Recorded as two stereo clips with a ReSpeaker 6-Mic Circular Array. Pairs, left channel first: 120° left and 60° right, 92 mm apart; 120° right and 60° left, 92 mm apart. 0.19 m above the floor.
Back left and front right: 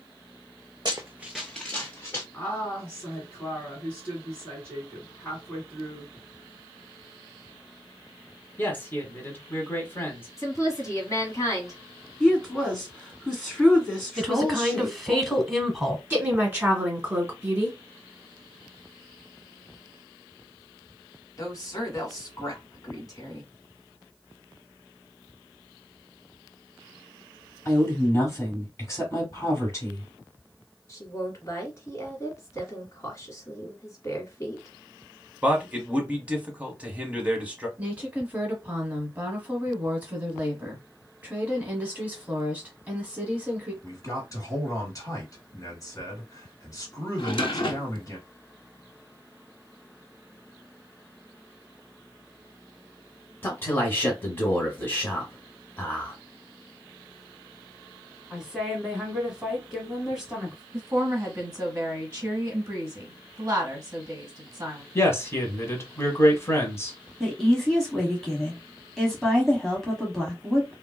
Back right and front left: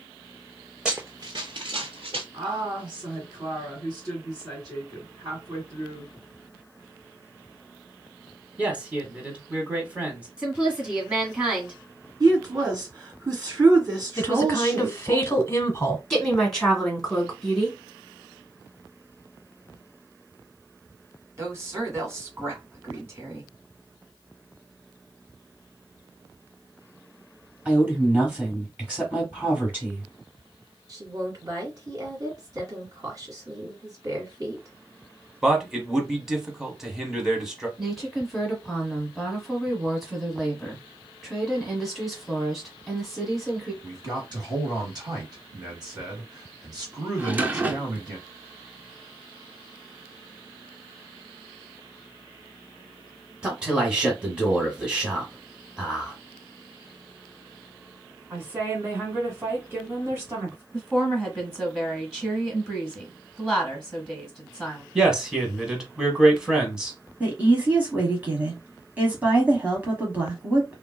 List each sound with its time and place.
0.8 s running footsteps: 25° right, 0.6 m; by 2.2 s 55° left, 1.7 m
2.3 s a woman speaking: 50° left, 2 m
8.6 s a man speaking: 110° left, 1.1 m
10.4 s a woman speaking: 130° left, 1.7 m
12.2 s a woman speaking: 35° left, 2 m
14.2 s a woman speaking: 150° right, 1.1 m
16.1 s a woman speaking: 40° right, 1.6 m
21.4 s a woman speaking: 100° left, 1.4 m
27.6 s a woman speaking: 115° left, 1.8 m
30.9 s a woman speaking: 80° left, 1.5 m
35.4 s a man speaking: 15° right, 1.0 m
37.8 s a woman speaking: 30° right, 1.0 m
43.8 s a man speaking: 80° left, 1.8 m
47.2 s a drawer: 130° left, 0.5 m
53.4 s a man speaking: 125° left, 1.3 m
58.3 s a woman speaking: 20° left, 1.8 m
60.7 s a woman speaking: 20° right, 1.2 m
65.0 s a man speaking: 135° left, 1.1 m
67.2 s a woman speaking: 40° left, 1.0 m